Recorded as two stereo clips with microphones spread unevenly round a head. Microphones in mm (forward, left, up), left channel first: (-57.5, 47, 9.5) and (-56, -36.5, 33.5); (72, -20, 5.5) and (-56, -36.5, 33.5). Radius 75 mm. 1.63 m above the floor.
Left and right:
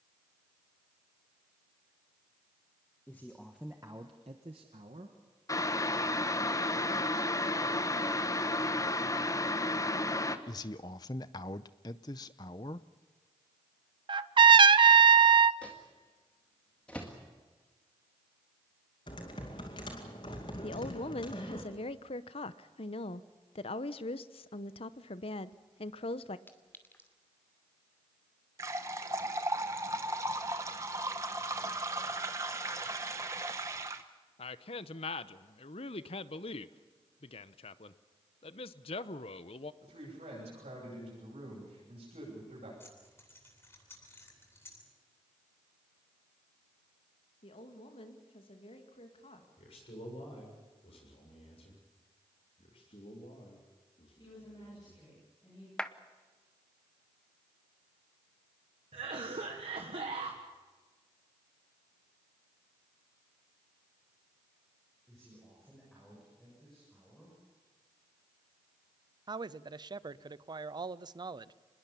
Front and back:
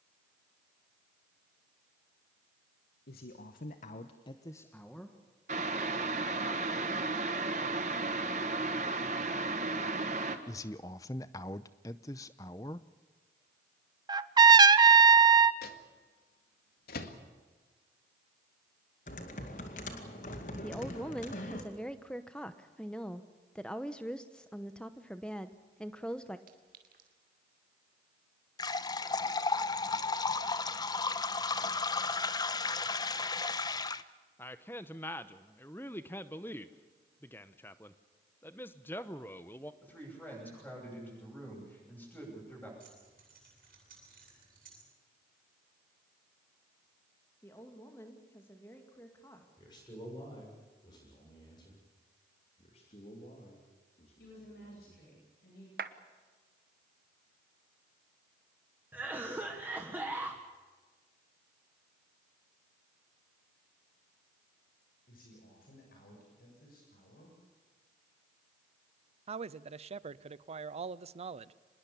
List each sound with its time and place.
3.1 s a man speaking: 10° left, 1.7 m; by 5.2 s 85° right, 1.7 m
5.5 s boiling: 145° left, 1.4 m
10.5 s a man speaking: 75° left, 0.5 m
14.1 s a trumpet: 115° right, 0.8 m
15.6 s a microwave: straight ahead, 1.8 m
19.1 s typing on a keyboard: 45° left, 2.5 m
20.6 s a woman speaking: 100° left, 0.9 m
26.5 s a clink: 165° left, 2.5 m
28.6 s a running tap: 55° right, 0.8 m
34.4 s a man speaking: 90° left, 0.8 m
39.8 s a woman speaking: 70° right, 10 m
42.8 s keys jangling: 155° left, 8.5 m
47.4 s a woman speaking: 85° left, 2.5 m
49.6 s a man speaking: 70° left, 8 m
52.6 s a man speaking: 60° left, 3 m
54.2 s a woman speaking: 25° left, 10 m
55.8 s a clap: 175° left, 1.1 m
58.9 s a cough: 95° right, 1.5 m
65.1 s a man speaking: straight ahead, 6.5 m
69.3 s a man speaking: 130° right, 0.7 m